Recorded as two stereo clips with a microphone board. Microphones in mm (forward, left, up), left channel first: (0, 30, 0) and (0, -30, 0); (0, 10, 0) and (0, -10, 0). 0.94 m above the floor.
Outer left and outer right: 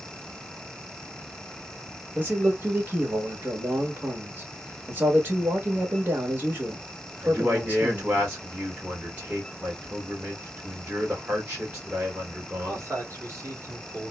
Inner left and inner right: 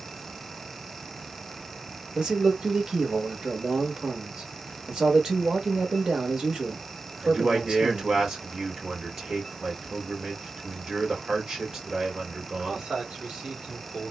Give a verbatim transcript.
Lizzie looked through the keyhole after a long pause, and saw the two walking up and down as usual. And do I dare to ask of you to undertake my pilgrimage, to endure the hardships that I have undergone? Carfax receipt and cold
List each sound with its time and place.
2.1 s a man speaking: 35° right (ahead or behind), 1.4 m
7.2 s a man speaking: 30° right (ahead or behind), 2.5 m
12.6 s a man speaking: 40° right (ahead or behind), 2.5 m